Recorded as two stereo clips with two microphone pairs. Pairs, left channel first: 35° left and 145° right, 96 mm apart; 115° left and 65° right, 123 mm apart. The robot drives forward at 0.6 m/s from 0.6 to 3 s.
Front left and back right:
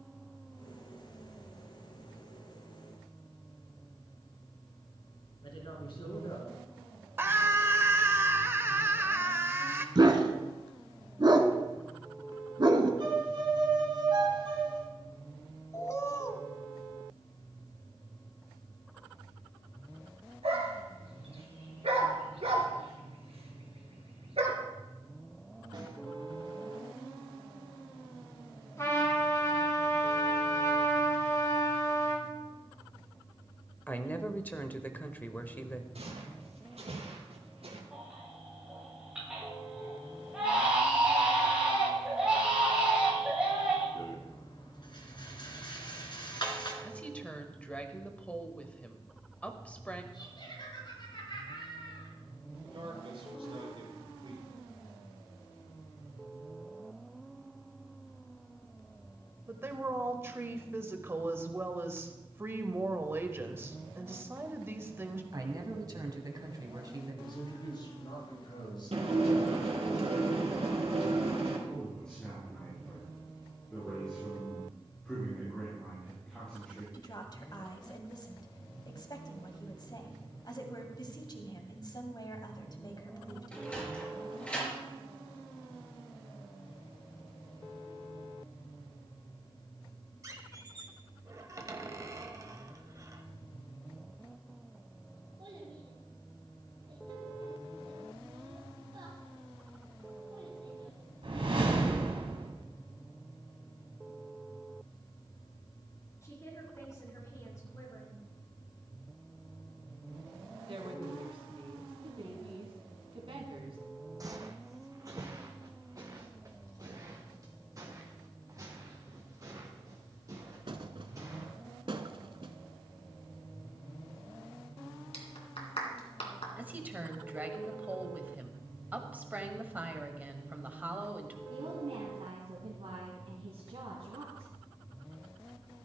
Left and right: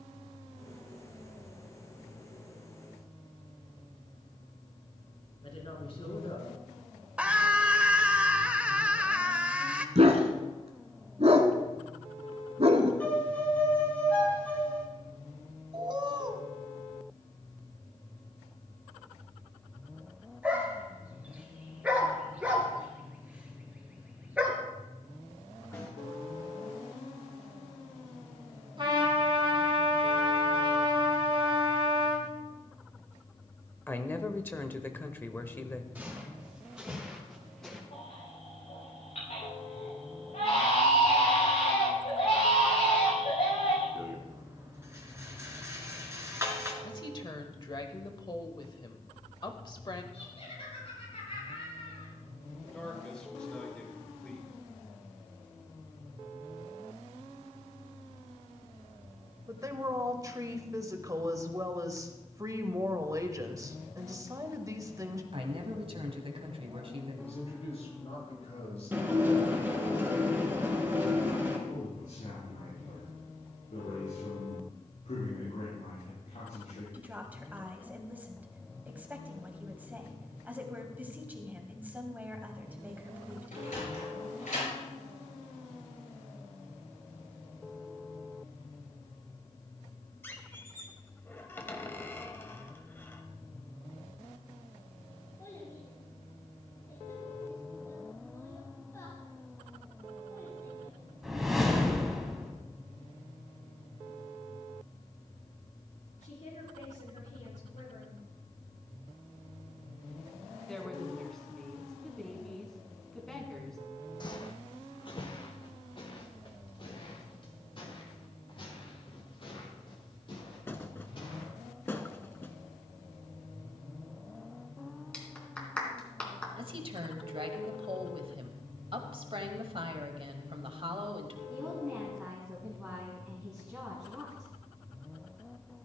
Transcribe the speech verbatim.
I never returned to the country where she lived. As he turned, dragging the pole with him, up sprang... Narcus was not yet complete. But they were all tree physical as well as free moral agents, and decided these things... I never returned to the country where she lived. Was introduced not because... Oh, the snap knife. The rays from proving the grit might have concentrated... She dropped her eyes and listened, expecting what he would say, as it were beseeching him in some way or other to make her believe it. She hid her face in her hands, quivering. There were the nursemaids, the babies, the beggars. As he turned, dragging the pole with him, up sprang the fire again from the hollow into... The old man's eyes opened wide and his jaw dropped.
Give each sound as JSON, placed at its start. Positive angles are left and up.
{"t": 5.4, "sound": "a woman speaking", "azimuth_deg": 70, "distance_m": 3.0}
{"t": 7.2, "sound": "a scream", "azimuth_deg": -125, "distance_m": 0.9}
{"t": 9.9, "sound": "a dog barking", "azimuth_deg": -100, "distance_m": 1.3}
{"t": 13.0, "sound": "a violin", "azimuth_deg": -170, "distance_m": 3.0}
{"t": 15.7, "sound": "a bird", "azimuth_deg": -20, "distance_m": 1.2}
{"t": 20.4, "sound": "a dog barking", "azimuth_deg": -145, "distance_m": 2.5}
{"t": 25.7, "sound": "a snare drum", "azimuth_deg": 180, "distance_m": 6.0}
{"t": 28.8, "sound": "a trumpet", "azimuth_deg": -20, "distance_m": 3.0}
{"t": 33.9, "sound": "a man speaking", "azimuth_deg": 65, "distance_m": 0.8}
{"t": 36.0, "sound": "footsteps", "azimuth_deg": -145, "distance_m": 4.0}
{"t": 37.9, "sound": "a baby crying", "azimuth_deg": 135, "distance_m": 7.0}
{"t": 44.0, "sound": "a rattle", "azimuth_deg": 0, "distance_m": 2.0}
{"t": 46.8, "sound": "a woman speaking", "azimuth_deg": 105, "distance_m": 1.1}
{"t": 50.1, "sound": "laughter", "azimuth_deg": 75, "distance_m": 7.0}
{"t": 52.6, "sound": "a man speaking", "azimuth_deg": -165, "distance_m": 5.0}
{"t": 59.5, "sound": "a woman speaking", "azimuth_deg": -100, "distance_m": 1.1}
{"t": 65.3, "sound": "a man speaking", "azimuth_deg": -100, "distance_m": 1.8}
{"t": 67.2, "sound": "a man speaking", "azimuth_deg": 75, "distance_m": 7.5}
{"t": 68.9, "sound": "dishes clattering", "azimuth_deg": -140, "distance_m": 3.5}
{"t": 71.7, "sound": "a man speaking", "azimuth_deg": 120, "distance_m": 6.0}
{"t": 76.9, "sound": "a woman speaking", "azimuth_deg": 5, "distance_m": 1.8}
{"t": 83.5, "sound": "a sliding door", "azimuth_deg": 115, "distance_m": 5.0}
{"t": 90.2, "sound": "a squeak", "azimuth_deg": 180, "distance_m": 1.2}
{"t": 95.4, "sound": "a child speaking", "azimuth_deg": 180, "distance_m": 6.5}
{"t": 101.2, "sound": "a whoosh", "azimuth_deg": -155, "distance_m": 1.9}
{"t": 106.2, "sound": "a woman speaking", "azimuth_deg": 95, "distance_m": 5.0}
{"t": 110.7, "sound": "a woman speaking", "azimuth_deg": -160, "distance_m": 3.0}
{"t": 114.2, "sound": "footsteps", "azimuth_deg": 165, "distance_m": 1.2}
{"t": 120.7, "sound": "a thud", "azimuth_deg": -175, "distance_m": 0.8}
{"t": 125.1, "sound": "a clap", "azimuth_deg": 30, "distance_m": 3.0}
{"t": 126.6, "sound": "a woman speaking", "azimuth_deg": -75, "distance_m": 1.5}
{"t": 131.5, "sound": "a woman speaking", "azimuth_deg": -150, "distance_m": 2.5}